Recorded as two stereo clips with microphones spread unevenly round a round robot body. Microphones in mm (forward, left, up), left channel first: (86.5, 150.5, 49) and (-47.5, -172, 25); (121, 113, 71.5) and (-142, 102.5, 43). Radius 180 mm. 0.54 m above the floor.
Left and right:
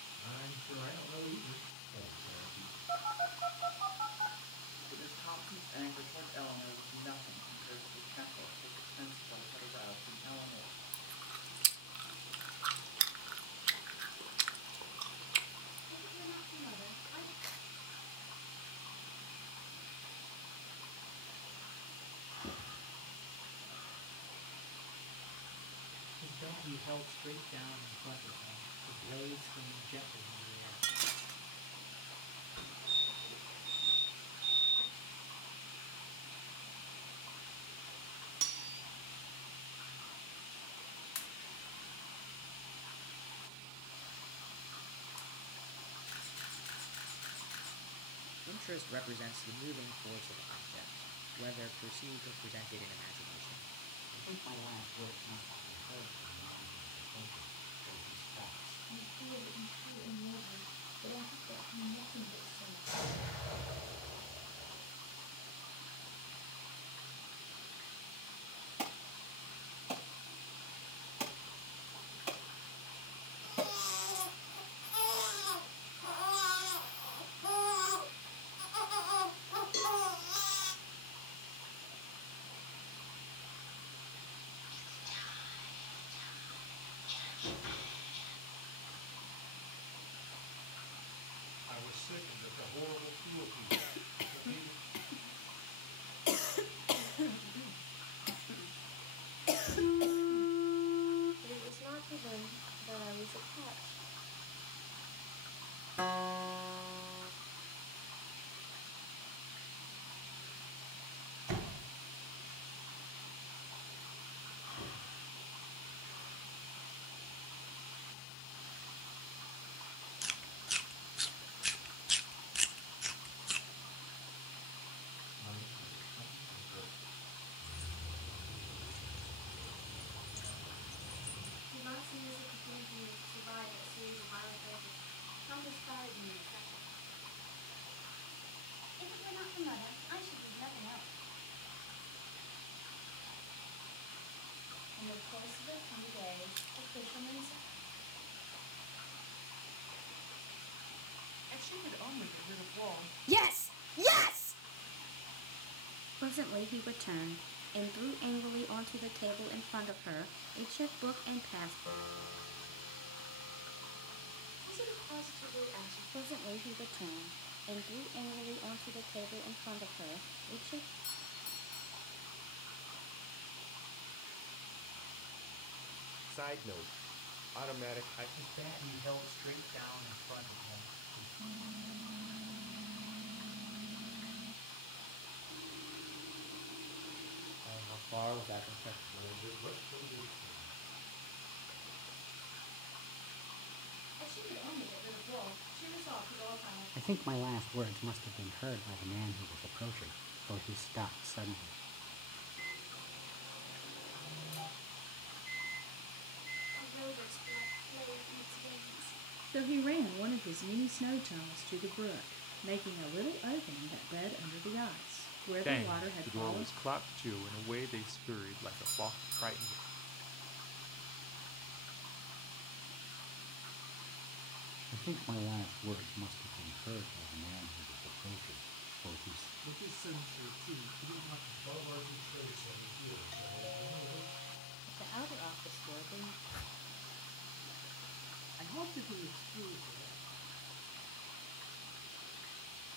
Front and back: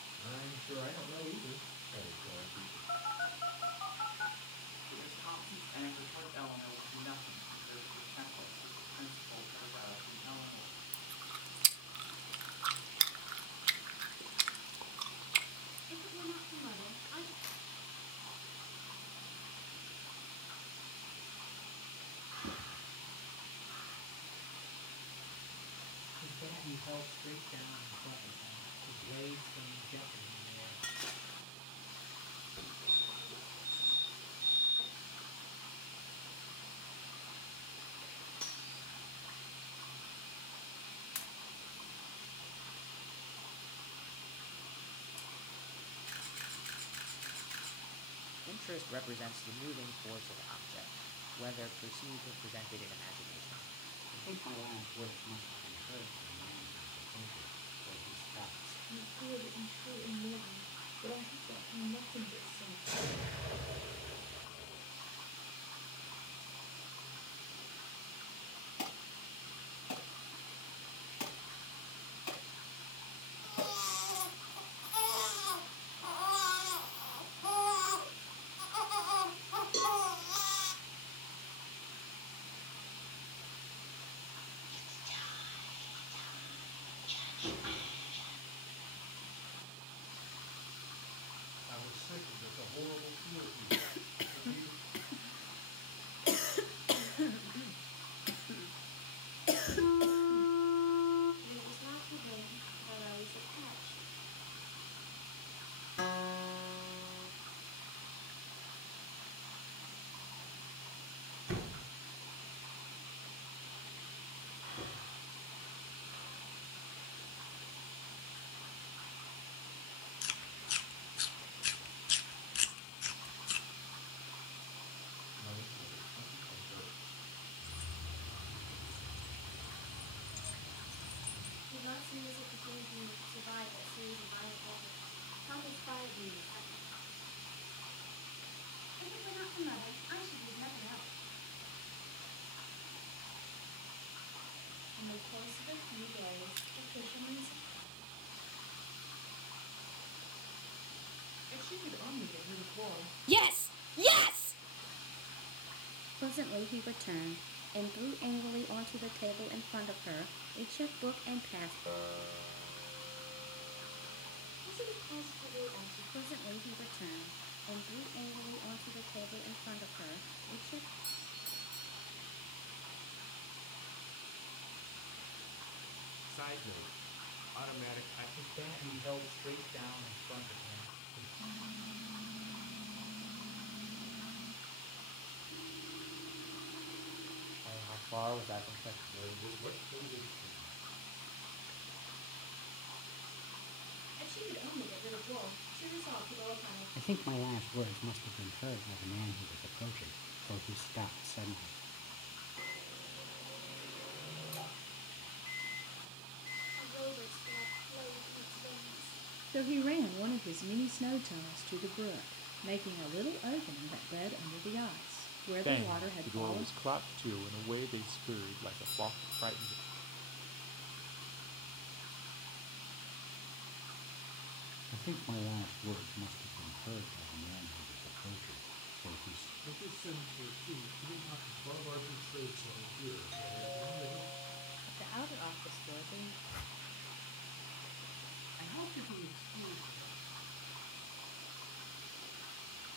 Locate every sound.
0.2 s a man speaking: 115° left, 6.5 m; by 2.8 s 110° left, 9 m
2.9 s a phone buzzing: 50° right, 2 m
4.9 s a woman speaking: 5° left, 3 m
10.9 s chewing: 165° right, 0.8 m
15.9 s a woman speaking: 95° left, 5 m
17.4 s a camera shutter: 25° right, 2.0 m
22.3 s breathing: 145° left, 2 m
26.2 s a man speaking: 65° right, 3.5 m
30.8 s dishes clattering: 90° right, 0.6 m
32.6 s a fire alarm: 80° right, 3.5 m
38.4 s cutlery clinking: 85° right, 0.8 m
41.1 s a pop: 20° left, 2.5 m
46.1 s a camera shutter: 125° left, 4.5 m
48.5 s a man speaking: 95° right, 0.9 m
54.1 s a man speaking: 80° left, 4.5 m
58.9 s a woman speaking: 95° left, 8.5 m
62.9 s an explosion: 115° left, 7.5 m
68.8 s an alarm: 40° right, 4 m
73.4 s a baby crying: 10° left, 2 m
79.7 s a cowbell: 105° left, 5.5 m
84.7 s whispering: 70° left, 4.5 m
87.4 s a whoosh: 110° left, 5 m
91.7 s a man speaking: 80° right, 3 m
93.7 s a cough: 40° left, 1.1 m
99.8 s a flute: straight ahead, 0.6 m
101.4 s a woman speaking: 30° right, 2 m
106.0 s a guitar: 35° right, 1.1 m
111.5 s a door slam: 130° right, 1.9 m
114.6 s breathing: 115° left, 6 m
120.2 s chewing: 25° right, 0.7 m
125.4 s a man speaking: 105° left, 6 m
127.6 s keys jangling: 5° right, 1.0 m
131.7 s a woman speaking: 120° left, 9.5 m
135.5 s a woman speaking: 90° left, 6 m
139.0 s a woman speaking: 30° left, 3 m
145.0 s a woman speaking: 135° left, 3.5 m
146.6 s crushing: 155° right, 1.0 m
151.5 s a woman speaking: 115° right, 2.5 m
153.3 s a shout: 170° right, 0.7 m
156.2 s a woman speaking: 145° right, 0.8 m
161.8 s a piano: 115° left, 2 m
164.7 s a woman speaking: 110° right, 2.5 m
166.1 s a woman speaking: 45° right, 0.9 m
171.0 s a doorbell: 115° left, 2.5 m
176.3 s a man speaking: 30° right, 1.4 m
178.4 s a man speaking: 95° right, 3 m
181.4 s typing on a keyboard: 40° right, 1.3 m
187.7 s a man speaking: 140° right, 1.2 m
189.1 s a man speaking: 125° left, 4 m
194.2 s a woman speaking: 120° left, 8.5 m
196.9 s a man speaking: 45° right, 0.6 m
202.6 s a microwave: 100° left, 6.5 m
206.8 s a woman speaking: 85° right, 2 m
209.5 s a woman speaking: 150° right, 0.8 m
215.7 s a man speaking: 165° left, 0.7 m
218.7 s a doorbell: 60° right, 3 m
224.9 s a man speaking: 55° right, 0.9 m
229.6 s a man speaking: 85° right, 1.2 m
231.5 s a man speaking: 85° left, 6.5 m
233.3 s a doorbell: 125° left, 3 m
234.9 s a woman speaking: 20° left, 1.0 m
236.5 s a whoosh: 15° left, 0.9 m
238.6 s a man speaking: 35° right, 4 m